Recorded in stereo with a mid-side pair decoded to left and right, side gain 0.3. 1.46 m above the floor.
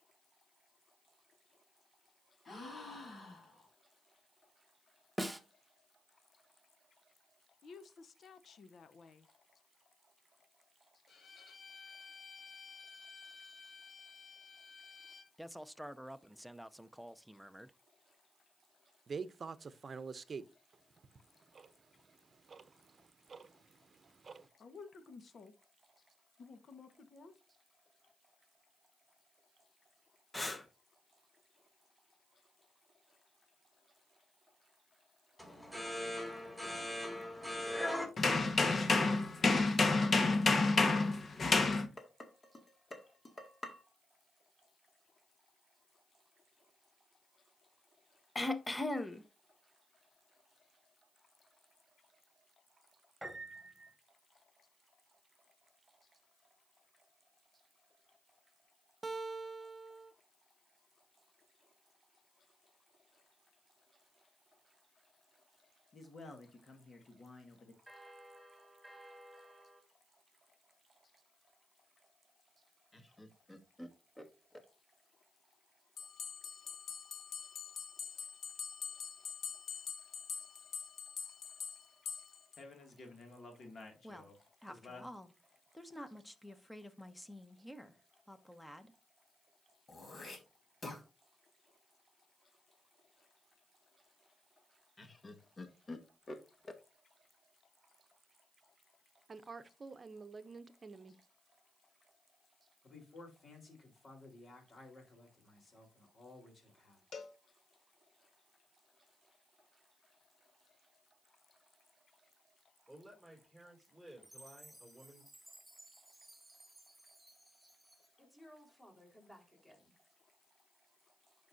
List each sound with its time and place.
2.5 s a gasp: 50° left, 4 m
5.2 s a snare drum: 15° right, 1.2 m
7.6 s a woman speaking: 70° left, 0.8 m
11.1 s a violin: 65° left, 1.8 m
15.4 s a man speaking: 10° right, 0.6 m
19.1 s a man speaking: 55° right, 0.7 m
20.7 s ticking: 55° right, 0.8 m
24.6 s a man speaking: 60° left, 1.4 m
30.3 s breathing: 20° left, 1.1 m
35.4 s an alarm: 5° left, 6.5 m
38.2 s hammering: 50° left, 1.4 m
42.0 s dishes clattering: 35° left, 2 m
48.4 s throat clearing: 20° left, 0.9 m
53.2 s a piano: 5° right, 4 m
59.0 s a guitar: 40° right, 1.1 m
65.9 s a man speaking: 50° left, 1.8 m
67.9 s a bell: 5° right, 3 m
72.9 s laughter: 15° left, 2 m
76.0 s a bell: 65° left, 0.7 m
82.6 s a man speaking: 60° left, 2.5 m
84.0 s a woman speaking: 5° left, 1.4 m
89.9 s throat clearing: 45° left, 3.5 m
95.0 s laughter: 40° left, 1.7 m
99.3 s a woman speaking: 45° right, 0.8 m
102.8 s a man speaking: 55° left, 4 m
107.1 s a cowbell: 65° left, 1.0 m
112.9 s a man speaking: straight ahead, 3 m
114.2 s a chime: 10° right, 2.5 m
118.2 s a woman speaking: 10° left, 4.5 m